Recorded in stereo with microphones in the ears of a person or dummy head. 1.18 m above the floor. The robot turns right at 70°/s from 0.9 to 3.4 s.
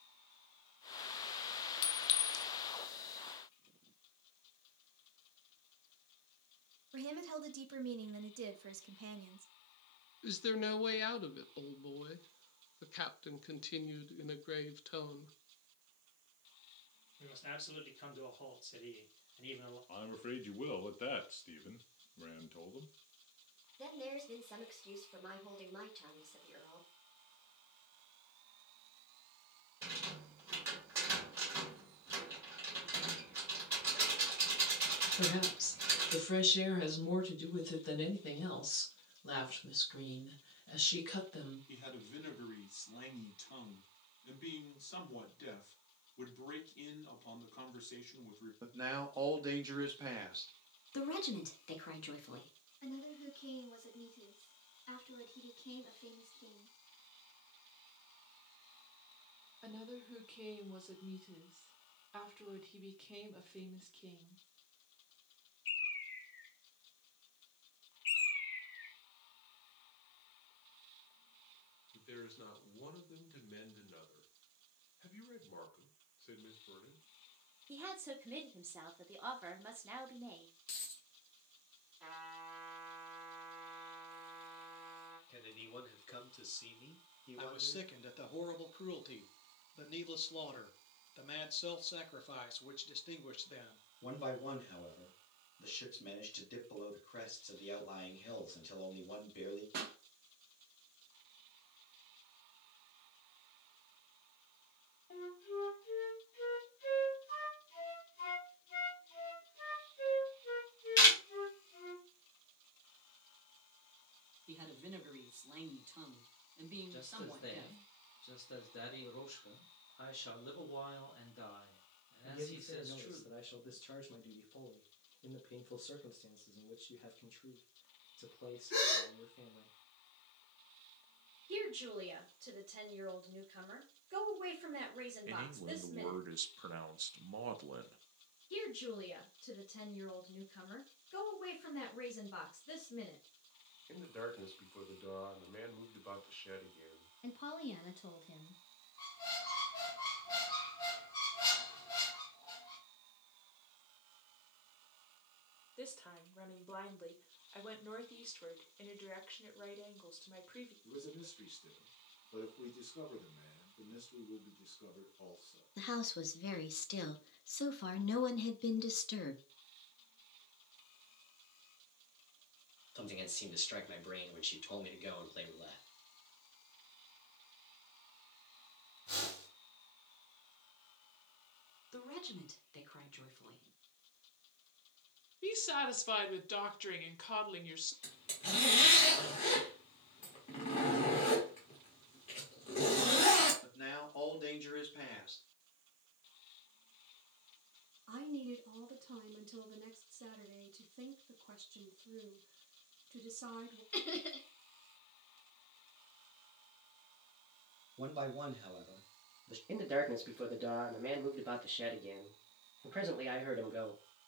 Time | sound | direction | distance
1.8 | a clink | 60° left (ahead or behind) | 0.5 m
6.9 | a woman speaking | 85° right | 0.6 m
10.2 | a woman speaking | 60° left (ahead or behind) | 0.5 m
17.2 | a man speaking | 40° left (ahead or behind) | 2 m
19.9 | a man speaking | 40° left (ahead or behind) | 0.7 m
23.8 | a woman speaking | 5° left (ahead or behind) | 2 m
29.8 | a rattle | 10° right (ahead or behind) | 2 m
35.1 | a woman speaking | 75° left (ahead or behind) | 2 m
41.7 | a man speaking | 65° left (ahead or behind) | 2.0 m
48.6 | a man speaking | 20° right (ahead or behind) | 0.8 m
50.9 | a woman speaking | 90° left | 1.2 m
52.8 | a woman speaking | 50° left (ahead or behind) | 3 m
59.6 | a woman speaking | 5° right (ahead or behind) | 1.1 m
65.7 | a bird | 65° left (ahead or behind) | 0.6 m
71.9 | a man speaking | 55° left (ahead or behind) | 1.3 m
77.7 | a woman speaking | 15° right (ahead or behind) | 0.8 m
80.7 | a dropped coin | 50° left (ahead or behind) | 1.1 m
82.0 | a trumpet | centre (ahead or behind) | 2.5 m
85.3 | a man speaking | 45° left (ahead or behind) | 1.5 m
87.4 | a man speaking | 35° left (ahead or behind) | 0.9 m
94.0 | a man speaking | 55° left (ahead or behind) | 2.5 m
99.7 | a pop | 55° right (ahead or behind) | 0.7 m
105.1 | a flute | 50° left (ahead or behind) | 1.6 m
111.0 | a camera shutter | 25° left (ahead or behind) | 1.5 m
114.5 | a man speaking | 10° right (ahead or behind) | 1.7 m
116.9 | a man speaking | 85° left | 1.4 m
122.2 | a man speaking | 65° left (ahead or behind) | 0.9 m
128.7 | a gasp | 55° left (ahead or behind) | 1.5 m
131.5 | a woman speaking | 35° right (ahead or behind) | 1.3 m
135.3 | a man speaking | 70° right (ahead or behind) | 0.6 m
138.5 | a woman speaking | 75° left (ahead or behind) | 0.9 m
143.9 | a man speaking | 10° left (ahead or behind) | 1.1 m
147.2 | a woman speaking | 40° left (ahead or behind) | 0.8 m
149.0 | a squeak | 25° left (ahead or behind) | 0.8 m
155.8 | a woman speaking | 5° left (ahead or behind) | 1.0 m
160.8 | a man speaking | 55° left (ahead or behind) | 1.9 m
165.8 | a woman speaking | 60° left (ahead or behind) | 0.7 m
172.9 | a man speaking | 50° left (ahead or behind) | 3 m
179.1 | a whoosh | 60° left (ahead or behind) | 2.5 m
181.9 | a woman speaking | 70° left (ahead or behind) | 1.4 m
185.4 | a woman speaking | 45° left (ahead or behind) | 0.7 m
188.0 | a zipper | 40° left (ahead or behind) | 1.3 m
193.6 | a man speaking | 60° left (ahead or behind) | 1.8 m
198.1 | a woman speaking | 70° right (ahead or behind) | 0.9 m
203.9 | laughter | 15° left (ahead or behind) | 1.2 m
208.0 | a man speaking | 30° right (ahead or behind) | 1.8 m
209.7 | a man speaking | 10° right (ahead or behind) | 1.1 m